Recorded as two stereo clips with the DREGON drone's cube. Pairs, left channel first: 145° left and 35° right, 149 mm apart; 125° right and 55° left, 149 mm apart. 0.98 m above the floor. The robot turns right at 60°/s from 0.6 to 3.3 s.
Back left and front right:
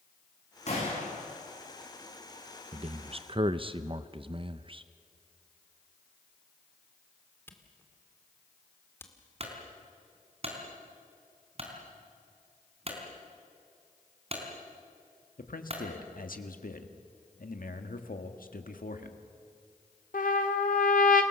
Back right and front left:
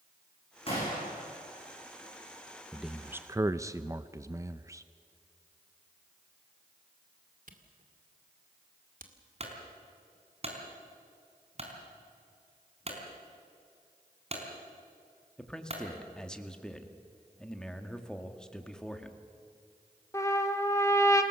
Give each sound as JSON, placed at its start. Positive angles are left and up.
{"t": 0.7, "sound": "a gunshot", "azimuth_deg": -175, "distance_m": 9.5}
{"t": 2.7, "sound": "a man speaking", "azimuth_deg": -40, "distance_m": 0.5}
{"t": 7.5, "sound": "a camera shutter", "azimuth_deg": 70, "distance_m": 2.0}
{"t": 9.4, "sound": "a clunk", "azimuth_deg": 10, "distance_m": 4.0}
{"t": 15.4, "sound": "a man speaking", "azimuth_deg": 150, "distance_m": 1.7}
{"t": 20.1, "sound": "a trumpet", "azimuth_deg": 165, "distance_m": 1.7}